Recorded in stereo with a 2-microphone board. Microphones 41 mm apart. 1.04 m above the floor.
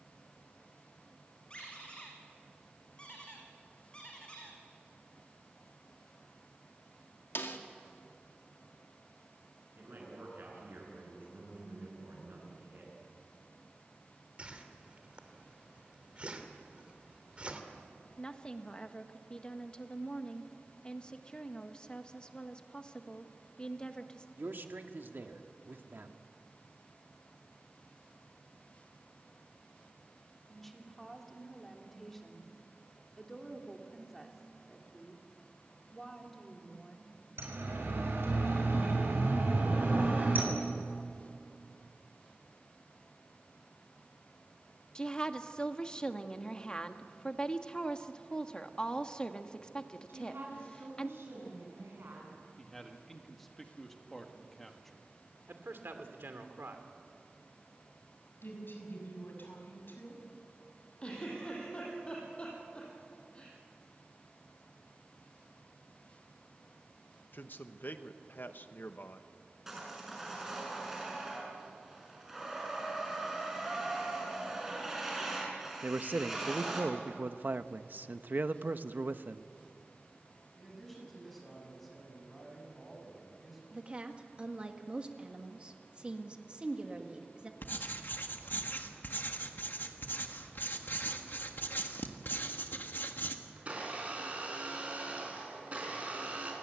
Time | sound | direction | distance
1.5 | a squeak | 25° left (ahead or behind) | 5 m
7.3 | a snare drum | 75° left (ahead or behind) | 2 m
9.8 | a man speaking | 60° right (ahead or behind) | 10 m
14.4 | a whoosh | 30° right (ahead or behind) | 2.5 m
18.2 | a woman speaking | 25° left (ahead or behind) | 1.5 m
24.4 | a man speaking | 60° right (ahead or behind) | 1.8 m
30.5 | a woman speaking | 5° left (ahead or behind) | 3 m
37.4 | a siren | 85° right | 6 m
45.0 | a woman speaking | 20° left (ahead or behind) | 1.2 m
50.1 | a woman speaking | 75° right (ahead or behind) | 9 m
52.6 | a man speaking | 5° left (ahead or behind) | 1.8 m
55.5 | a man speaking | 70° right (ahead or behind) | 2.5 m
58.4 | a woman speaking | 65° left (ahead or behind) | 6.5 m
61.0 | a giggle | 25° left (ahead or behind) | 7.5 m
67.3 | a man speaking | 55° left (ahead or behind) | 1.2 m
69.7 | sawing | 10° right (ahead or behind) | 6.5 m
75.8 | a man speaking | 50° right (ahead or behind) | 0.9 m
80.6 | a man speaking | centre (ahead or behind) | 7 m
83.7 | a woman speaking | 30° right (ahead or behind) | 1.9 m
87.6 | writing | 60° left (ahead or behind) | 1.7 m
93.6 | a blender | 35° right (ahead or behind) | 5 m